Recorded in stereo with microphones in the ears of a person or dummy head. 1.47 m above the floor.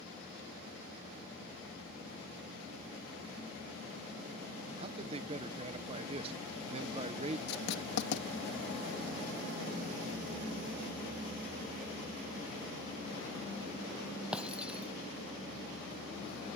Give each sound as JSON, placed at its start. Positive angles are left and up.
{"t": 4.8, "sound": "a man speaking", "side_deg": -40}
{"t": 7.5, "sound": "writing", "side_deg": 55}
{"t": 14.3, "sound": "breaking glass", "side_deg": -5}